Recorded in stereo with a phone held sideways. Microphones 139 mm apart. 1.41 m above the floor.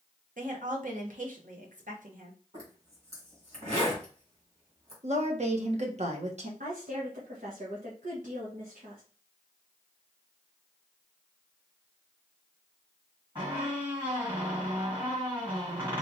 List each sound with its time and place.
0.4 s a woman speaking: 70° right (ahead or behind), 1.1 m
2.5 s a zipper: 50° right (ahead or behind), 1.8 m
5.0 s a woman speaking: 55° right (ahead or behind), 1.0 m
6.6 s a woman speaking: 80° right, 1.1 m
13.3 s a squeak: 35° right (ahead or behind), 2 m